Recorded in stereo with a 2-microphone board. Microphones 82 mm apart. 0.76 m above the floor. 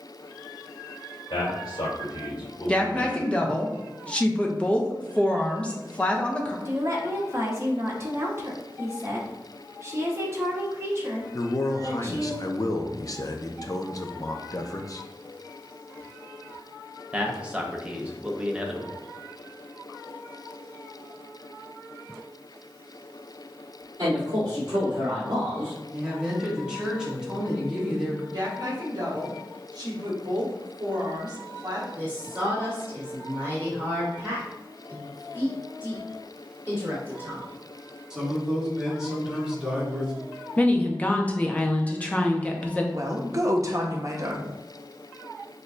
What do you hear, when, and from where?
1.3 s a man speaking: 70° left (ahead or behind), 2.0 m
2.7 s a woman speaking: 15° left (ahead or behind), 0.6 m
6.7 s a woman speaking: 30° right (ahead or behind), 1.0 m
11.3 s a man speaking: 45° left (ahead or behind), 0.5 m
17.1 s a man speaking: 10° right (ahead or behind), 0.7 m
24.0 s a man speaking: 40° right (ahead or behind), 1.9 m
25.9 s a woman speaking: 10° right (ahead or behind), 1.5 m
28.3 s a woman speaking: 50° right (ahead or behind), 1.5 m
32.0 s a woman speaking: 30° right (ahead or behind), 1.6 m
38.1 s a man speaking: 5° right (ahead or behind), 1.7 m
40.6 s a woman speaking: 20° left (ahead or behind), 0.6 m
42.9 s a woman speaking: 40° right (ahead or behind), 0.6 m